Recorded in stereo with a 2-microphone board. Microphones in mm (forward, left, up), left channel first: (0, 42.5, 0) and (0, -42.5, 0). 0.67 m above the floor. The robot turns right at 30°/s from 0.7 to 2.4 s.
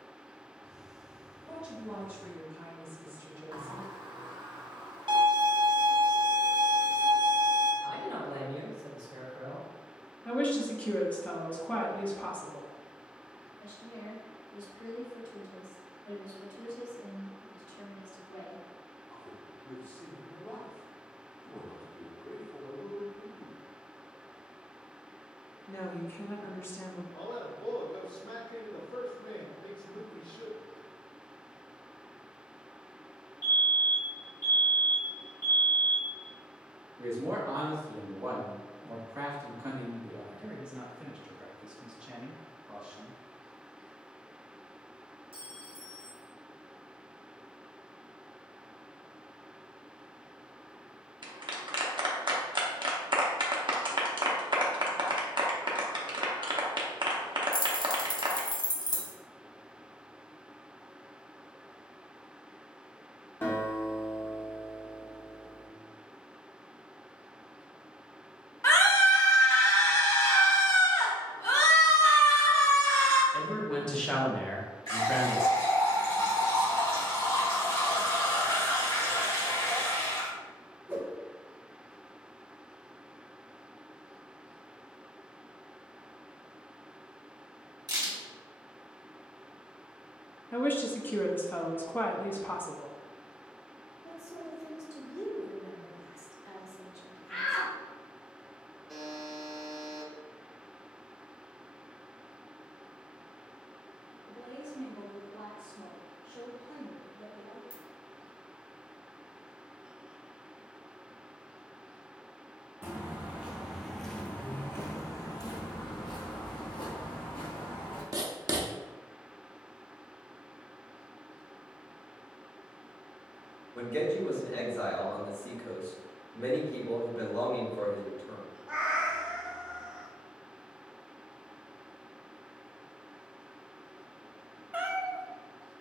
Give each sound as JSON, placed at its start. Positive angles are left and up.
{"t": 1.4, "sound": "a woman speaking", "side_deg": -20, "distance_m": 1.1}
{"t": 3.5, "sound": "a sliding door", "side_deg": -60, "distance_m": 1.0}
{"t": 5.1, "sound": "a violin", "side_deg": -65, "distance_m": 0.6}
{"t": 7.8, "sound": "a man speaking", "side_deg": -60, "distance_m": 1.9}
{"t": 10.2, "sound": "a woman speaking", "side_deg": 15, "distance_m": 0.8}
{"t": 13.6, "sound": "a woman speaking", "side_deg": 50, "distance_m": 1.7}
{"t": 19.1, "sound": "a man speaking", "side_deg": 20, "distance_m": 1.1}
{"t": 25.7, "sound": "a woman speaking", "side_deg": 30, "distance_m": 0.8}
{"t": 27.1, "sound": "a man speaking", "side_deg": 60, "distance_m": 0.9}
{"t": 33.4, "sound": "a fire alarm", "side_deg": 20, "distance_m": 1.6}
{"t": 37.0, "sound": "a man speaking", "side_deg": -35, "distance_m": 1.2}
{"t": 40.4, "sound": "a man speaking", "side_deg": -10, "distance_m": 0.9}
{"t": 45.3, "sound": "a clink", "side_deg": -75, "distance_m": 1.2}
{"t": 51.2, "sound": "a clap", "side_deg": -65, "distance_m": 0.7}
{"t": 57.5, "sound": "keys jangling", "side_deg": 55, "distance_m": 0.8}
{"t": 63.4, "sound": "a guitar", "side_deg": 25, "distance_m": 1.1}
{"t": 68.6, "sound": "a scream", "side_deg": 35, "distance_m": 1.1}
{"t": 73.3, "sound": "a man speaking", "side_deg": 10, "distance_m": 0.9}
{"t": 74.9, "sound": "a running tap", "side_deg": 60, "distance_m": 1.9}
{"t": 80.9, "sound": "a whoosh", "side_deg": -25, "distance_m": 0.8}
{"t": 87.9, "sound": "a crack", "side_deg": -50, "distance_m": 1.7}
{"t": 90.5, "sound": "a woman speaking", "side_deg": 25, "distance_m": 0.6}
{"t": 94.0, "sound": "a woman speaking", "side_deg": 35, "distance_m": 1.4}
{"t": 97.3, "sound": "a shout", "side_deg": 15, "distance_m": 0.6}
{"t": 98.9, "sound": "a buzzer", "side_deg": 0, "distance_m": 0.9}
{"t": 104.3, "sound": "a woman speaking", "side_deg": 70, "distance_m": 1.7}
{"t": 107.7, "sound": "a ringtone", "side_deg": 75, "distance_m": 1.8}
{"t": 112.8, "sound": "footsteps", "side_deg": -25, "distance_m": 1.2}
{"t": 118.1, "sound": "writing", "side_deg": -45, "distance_m": 0.5}
{"t": 123.8, "sound": "a man speaking", "side_deg": 30, "distance_m": 1.4}
{"t": 128.7, "sound": "a cat meowing", "side_deg": -10, "distance_m": 1.0}
{"t": 134.7, "sound": "a cat meowing", "side_deg": -20, "distance_m": 0.6}